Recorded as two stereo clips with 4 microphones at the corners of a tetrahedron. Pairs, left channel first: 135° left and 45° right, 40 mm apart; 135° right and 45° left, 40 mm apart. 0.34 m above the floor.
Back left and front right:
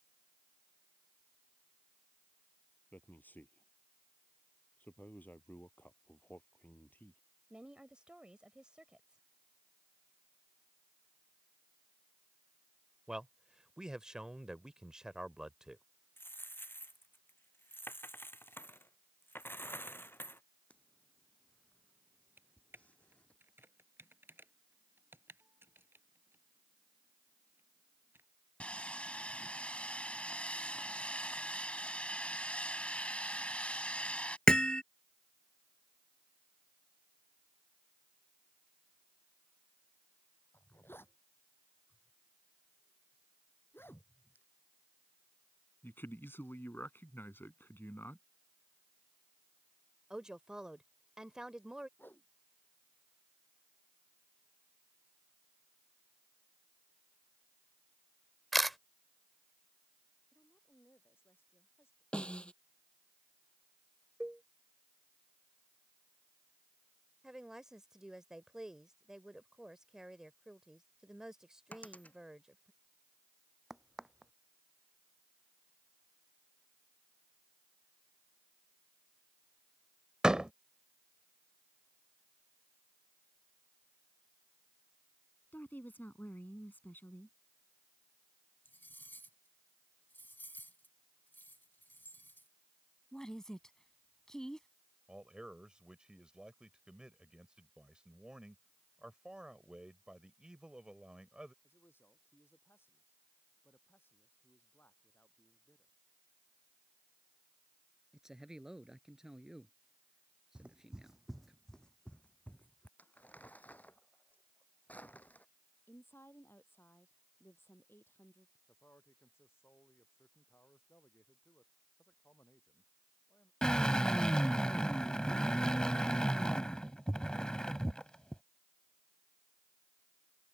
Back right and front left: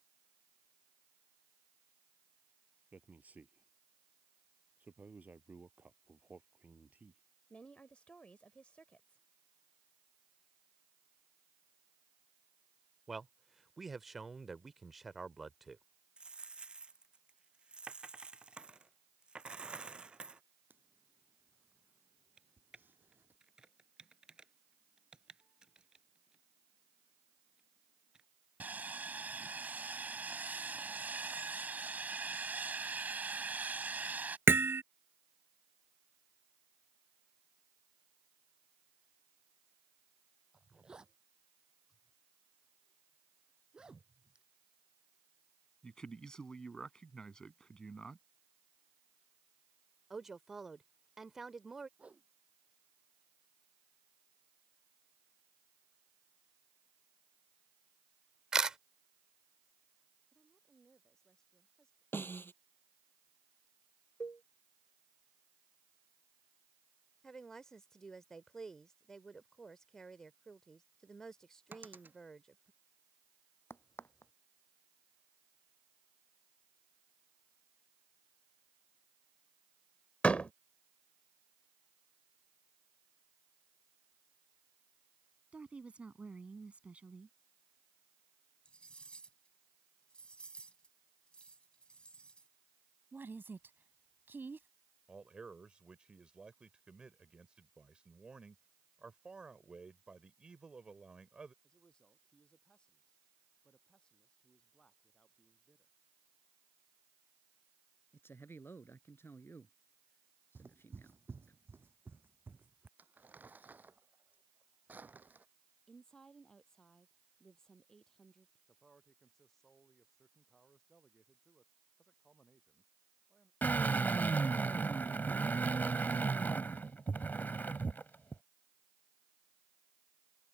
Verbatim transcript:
Let me see. Suppose I brew a cup of hot green tea. Many are the stories of his circuits. Well, we have shown that we can shed our blood too. You could easily recognize it, could you not? Ojo followed, and found it more... But I'm not nervous lest your husband... Having license to do as they pleased, they would of course carry their cruelties to the most extreme verge of... Dorothy was not worrying, especially. What is it, Keith? All errors which he is likely to commit against advice and warning are far outweighed by the evil of allowing others. As a result, he is a pessimist, but a pessimist who is black without being bitter. It's a heavy load, I can tell you, said the female. Inside and outside live some eight hundred... Authority consists solely of certain powers delegated to it as a common agent by an...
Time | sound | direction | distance
2.9 | a man speaking | 95° left | ?
7.5 | a woman speaking | 95° right | ?
13.1 | a man speaking | 30° right | ?
16.2 | a dropped coin | 110° left | ?
20.7 | writing | 80° left | ?
22.4 | typing on a keyboard | 25° right | ?
28.6 | sawing | 80° left | ?
34.5 | hammering | 65° left | ?
40.5 | a zipper | 115° left | ?
45.8 | a man speaking | 155° left | ?
50.1 | a woman speaking | 20° right | ?
52.0 | a whoosh | 105° left | ?
58.5 | a camera shutter | 50° left | ?
60.3 | a woman speaking | 150° left | ?
62.1 | a snare drum | 160° right | ?
64.2 | a cowbell | 115° right | ?
67.2 | a woman speaking | 85° right | ?
71.7 | a dropped coin | 85° left | ?
73.7 | a crack | 125° right | ?
80.2 | a door slam | 100° right | ?
85.5 | a woman speaking | 100° left | ?
88.7 | cutlery clinking | 165° left | ?
93.1 | a woman speaking | 60° left | ?
95.1 | a man speaking | 5° left | ?
101.6 | a man speaking | 160° left | ?
108.1 | a man speaking | 120° right | ?
110.5 | footsteps | 10° left | ?
113.0 | crumpling | 90° left | ?
115.9 | a woman speaking | 150° left | ?
118.7 | a man speaking | 145° left | ?
123.6 | a drill | 160° right | ?